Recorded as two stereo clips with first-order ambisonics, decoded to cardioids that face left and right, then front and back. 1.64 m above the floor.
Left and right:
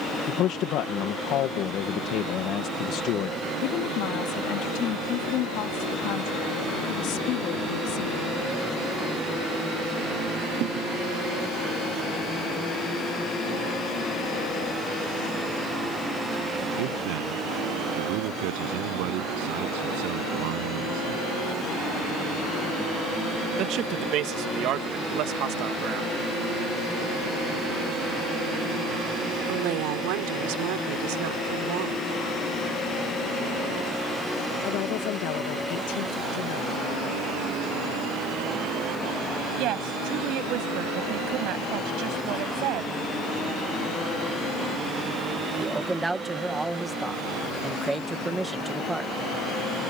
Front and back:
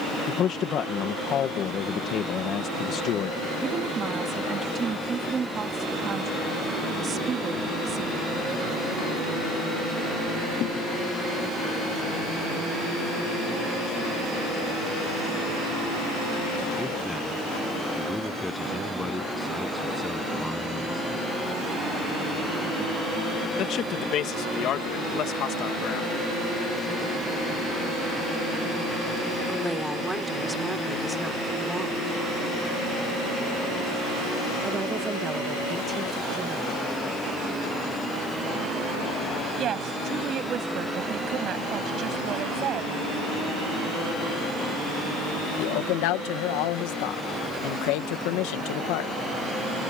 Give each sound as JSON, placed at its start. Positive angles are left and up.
{"t": 0.3, "sound": "a man speaking", "azimuth_deg": 50}
{"t": 3.6, "sound": "a woman speaking", "azimuth_deg": 115}
{"t": 10.6, "sound": "a thud", "azimuth_deg": -50}
{"t": 16.8, "sound": "a man speaking", "azimuth_deg": -85}
{"t": 23.6, "sound": "a man speaking", "azimuth_deg": -50}
{"t": 29.5, "sound": "a woman speaking", "azimuth_deg": -95}
{"t": 34.6, "sound": "a woman speaking", "azimuth_deg": 105}
{"t": 39.6, "sound": "a woman speaking", "azimuth_deg": -125}
{"t": 45.6, "sound": "a man speaking", "azimuth_deg": -5}